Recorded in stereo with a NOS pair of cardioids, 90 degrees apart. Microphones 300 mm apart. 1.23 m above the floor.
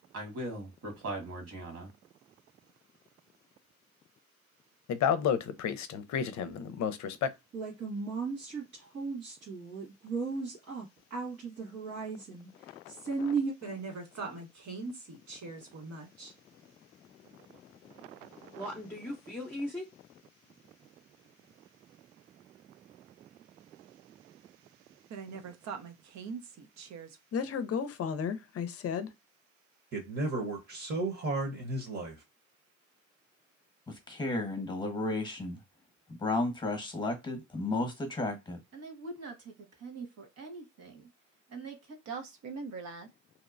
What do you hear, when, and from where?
0.1 s a man speaking: 60° right, 1.6 m
4.9 s a man speaking: 70° left, 0.5 m
7.5 s a woman speaking: 55° right, 1.5 m
13.6 s a woman speaking: 65° right, 1.9 m
18.6 s a woman speaking: 5° left, 0.6 m
25.1 s a woman speaking: 70° right, 0.7 m
27.3 s a woman speaking: 50° left, 0.5 m
29.9 s a man speaking: 45° right, 1.1 m
33.9 s a man speaking: 15° left, 1.0 m
38.7 s a woman speaking: 50° right, 1.4 m
42.0 s a woman speaking: 70° right, 0.8 m